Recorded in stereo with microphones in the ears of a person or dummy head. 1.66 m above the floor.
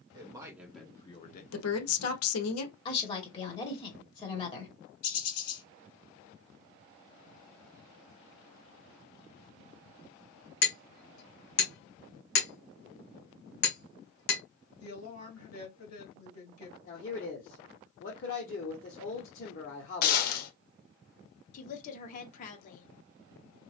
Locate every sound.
0.1 s a man speaking: 25° right (ahead or behind), 1.2 m; by 1.4 s 45° left (ahead or behind), 0.8 m
1.5 s a woman speaking: 85° left, 1.0 m
2.9 s a woman speaking: 25° left (ahead or behind), 1.1 m
5.0 s a bird: 80° left, 1.2 m
10.6 s hammering: 60° left (ahead or behind), 1.2 m
14.8 s a woman speaking: 90° left, 1.8 m
16.9 s a man speaking: 45° left (ahead or behind), 0.8 m
20.0 s a gunshot: 50° left (ahead or behind), 0.9 m
21.5 s a woman speaking: 45° left (ahead or behind), 1.0 m